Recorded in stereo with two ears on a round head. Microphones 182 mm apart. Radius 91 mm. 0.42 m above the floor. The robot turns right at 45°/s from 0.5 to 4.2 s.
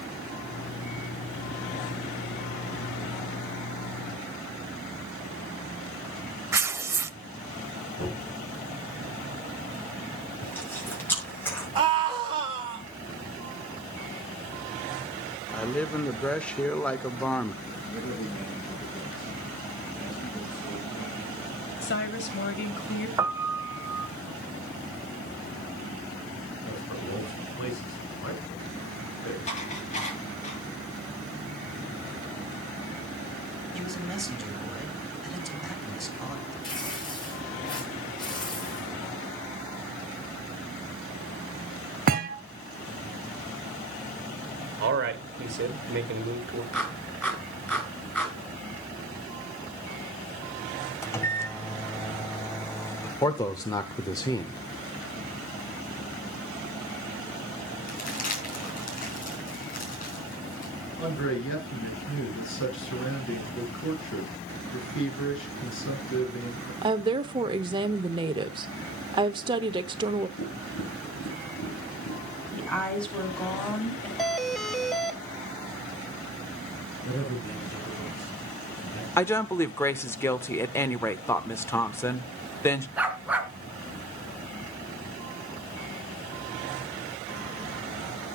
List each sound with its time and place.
6.5 s tearing paper: 15° right (ahead or behind), 0.6 m
8.0 s knocking: 60° left (ahead or behind), 7 m
10.4 s chewing: 10° left (ahead or behind), 6 m
11.8 s a scream: 25° right (ahead or behind), 1.9 m
15.5 s a man speaking: 5° left (ahead or behind), 1.0 m
17.9 s a man speaking: 40° left (ahead or behind), 10 m
21.8 s a woman speaking: 55° left (ahead or behind), 2.5 m
23.2 s a piano: 15° right (ahead or behind), 0.9 m
26.6 s a man speaking: 65° left (ahead or behind), 3.5 m
29.5 s dishes clattering: 35° left (ahead or behind), 4 m
33.7 s a man speaking: centre (ahead or behind), 3.5 m
36.6 s tearing paper: 20° left (ahead or behind), 9 m
42.1 s a thud: 45° right (ahead or behind), 1.7 m
44.8 s a man speaking: 55° right (ahead or behind), 1.7 m
46.7 s a clap: 10° left (ahead or behind), 5.5 m
51.0 s a microwave: 15° left (ahead or behind), 0.7 m
53.2 s a man speaking: 20° left (ahead or behind), 1.0 m
57.9 s crumpling: 40° left (ahead or behind), 5 m
61.0 s a man speaking: 65° left (ahead or behind), 7 m
66.8 s a woman speaking: 25° right (ahead or behind), 1.0 m
70.4 s tapping: 55° left (ahead or behind), 1.9 m
72.5 s a woman speaking: 5° left (ahead or behind), 4.5 m
74.2 s a doorbell: centre (ahead or behind), 1.3 m
77.0 s a man speaking: 15° left (ahead or behind), 7.5 m
79.2 s a woman speaking: 15° left (ahead or behind), 0.8 m
83.0 s a dog barking: 5° right (ahead or behind), 2 m